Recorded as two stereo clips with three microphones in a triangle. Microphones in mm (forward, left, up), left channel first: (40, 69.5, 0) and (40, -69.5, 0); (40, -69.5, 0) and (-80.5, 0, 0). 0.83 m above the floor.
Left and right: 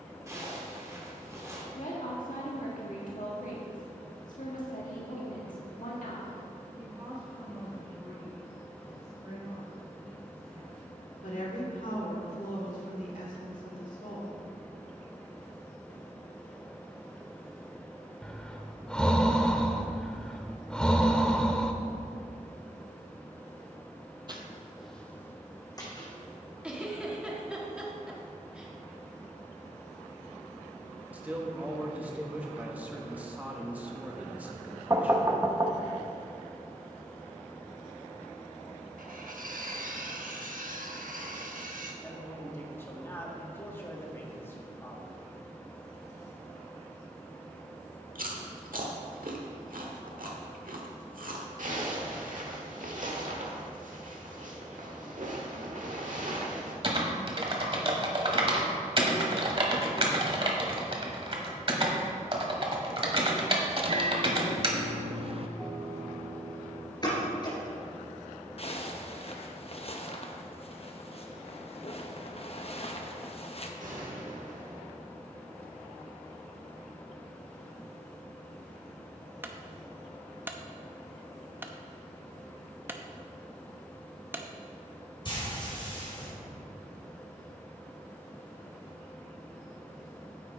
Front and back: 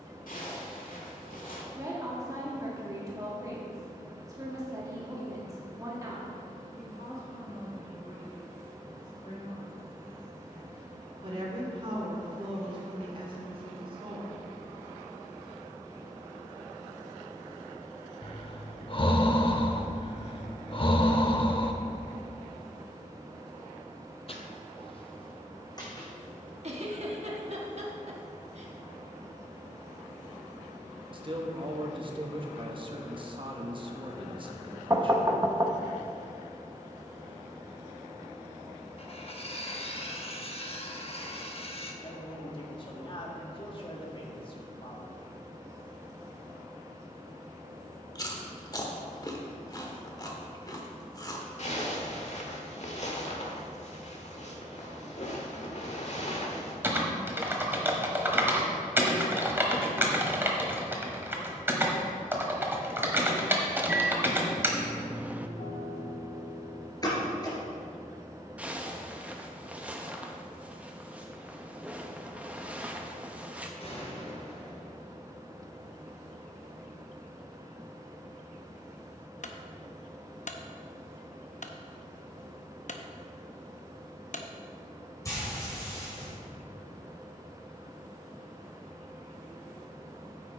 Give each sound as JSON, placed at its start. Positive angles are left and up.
{"t": 0.3, "sound": "a zipper", "azimuth_deg": -20, "distance_m": 2.0}
{"t": 1.7, "sound": "a woman speaking", "azimuth_deg": 85, "distance_m": 1.5}
{"t": 6.7, "sound": "a woman speaking", "azimuth_deg": -20, "distance_m": 3.5}
{"t": 11.2, "sound": "a woman speaking", "azimuth_deg": 100, "distance_m": 2.5}
{"t": 18.2, "sound": "breathing", "azimuth_deg": 5, "distance_m": 0.7}
{"t": 24.3, "sound": "footsteps", "azimuth_deg": -50, "distance_m": 1.1}
{"t": 26.6, "sound": "a giggle", "azimuth_deg": -170, "distance_m": 1.4}
{"t": 31.1, "sound": "a man speaking", "azimuth_deg": -165, "distance_m": 1.0}
{"t": 34.9, "sound": "knocking", "azimuth_deg": -145, "distance_m": 0.8}
{"t": 39.0, "sound": "cutlery clinking", "azimuth_deg": -80, "distance_m": 1.0}
{"t": 42.0, "sound": "a man speaking", "azimuth_deg": 15, "distance_m": 1.6}
{"t": 48.1, "sound": "chewing", "azimuth_deg": -95, "distance_m": 1.3}
{"t": 51.6, "sound": "a zipper", "azimuth_deg": -65, "distance_m": 1.5}
{"t": 56.8, "sound": "typing on a keyboard", "azimuth_deg": -135, "distance_m": 1.3}
{"t": 63.7, "sound": "a microwave", "azimuth_deg": -130, "distance_m": 0.5}
{"t": 65.6, "sound": "a guitar", "azimuth_deg": -15, "distance_m": 1.9}
{"t": 67.0, "sound": "a pop", "azimuth_deg": 30, "distance_m": 3.5}
{"t": 68.6, "sound": "a zipper", "azimuth_deg": 75, "distance_m": 0.8}
{"t": 73.8, "sound": "a gunshot", "azimuth_deg": -70, "distance_m": 3.5}
{"t": 79.4, "sound": "a clunk", "azimuth_deg": -15, "distance_m": 0.7}
{"t": 85.2, "sound": "frying", "azimuth_deg": 35, "distance_m": 3.5}